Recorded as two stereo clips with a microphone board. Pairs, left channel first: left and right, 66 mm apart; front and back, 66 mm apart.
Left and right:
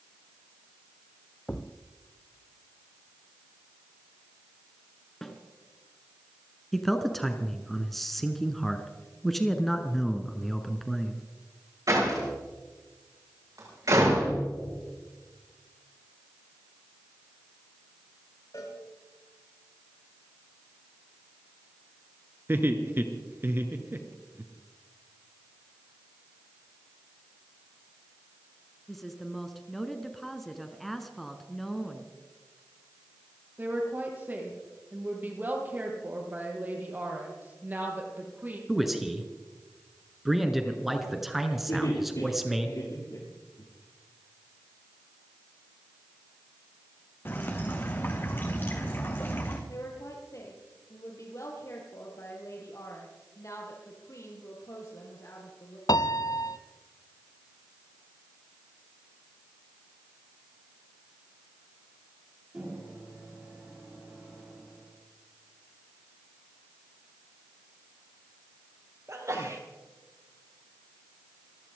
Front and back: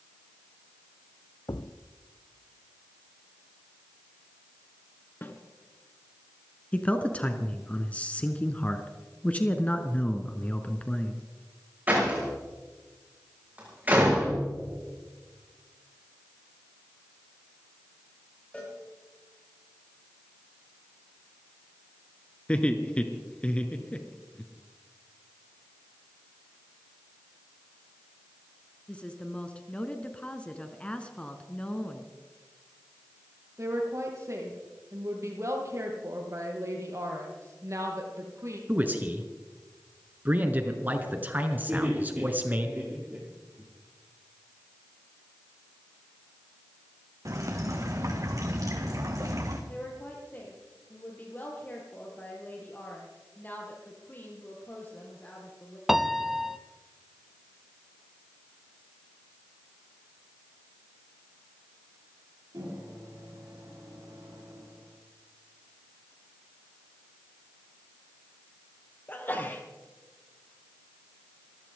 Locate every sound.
1.5 s a thud: 20° left, 1.0 m
5.2 s a snare drum: 5° left, 2 m
6.7 s a man speaking: 5° left, 1.3 m
11.9 s a door slam: 120° right, 6.5 m
18.5 s a cowbell: 70° left, 6.5 m
22.5 s laughter: 60° right, 1.7 m
28.9 s a woman speaking: 5° left, 1.4 m
33.6 s a woman speaking: 150° right, 4 m
38.7 s a man speaking: 175° right, 1.8 m
41.7 s laughter: 105° left, 7.5 m
47.2 s dripping: 145° left, 2.5 m
49.7 s a woman speaking: 55° left, 3.5 m
55.9 s a piano: 95° left, 0.7 m
62.5 s a microwave: 160° right, 9.5 m
69.1 s a sneeze: 55° right, 3 m